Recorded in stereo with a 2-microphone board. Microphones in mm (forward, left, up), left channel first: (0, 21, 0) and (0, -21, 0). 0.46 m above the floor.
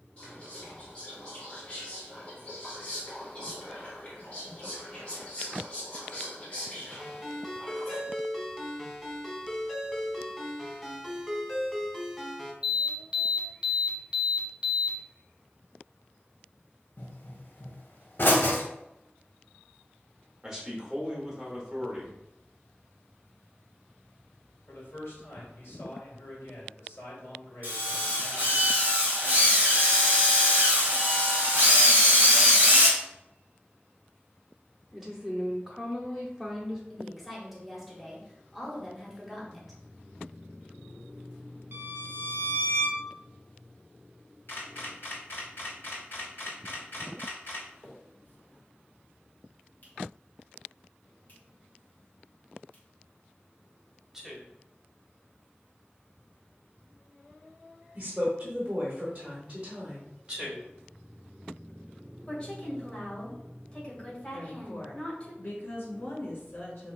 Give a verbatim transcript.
I speak wholly without authority. For the first time, he saw in her again the sidelong grace of It is an uncommonly fine... The excitement of yesterday, all of them had forgotten it. He spoke to the boy from time to time. Two. For chicken plow, take a good fat hen, not two. Because one is such a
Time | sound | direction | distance
0.2 | whispering | 30° left (ahead or behind) | 1.3 m
7.0 | a ringtone | 5° left (ahead or behind) | 1.0 m
12.6 | an alarm | 25° right (ahead or behind) | 1.0 m
17.0 | a pop | 55° left (ahead or behind) | 0.8 m
20.4 | a man speaking | 10° right (ahead or behind) | 1.3 m
24.7 | a man speaking | 65° left (ahead or behind) | 2 m
27.6 | a drill | 40° right (ahead or behind) | 1.7 m
34.9 | a woman speaking | centre (ahead or behind) | 0.7 m
36.9 | a woman speaking | centre (ahead or behind) | 1.1 m
41.7 | a violin | 65° right (ahead or behind) | 0.6 m
44.5 | a camera shutter | 60° left (ahead or behind) | 2 m
47.8 | a finger snap | 45° left (ahead or behind) | 1.4 m
54.1 | a man speaking | 10° right (ahead or behind) | 0.9 m
58.0 | a woman speaking | 25° right (ahead or behind) | 1.3 m
60.3 | a man speaking | 20° right (ahead or behind) | 2 m
62.3 | a woman speaking | 25° left (ahead or behind) | 1.7 m
64.3 | a woman speaking | 60° left (ahead or behind) | 1.4 m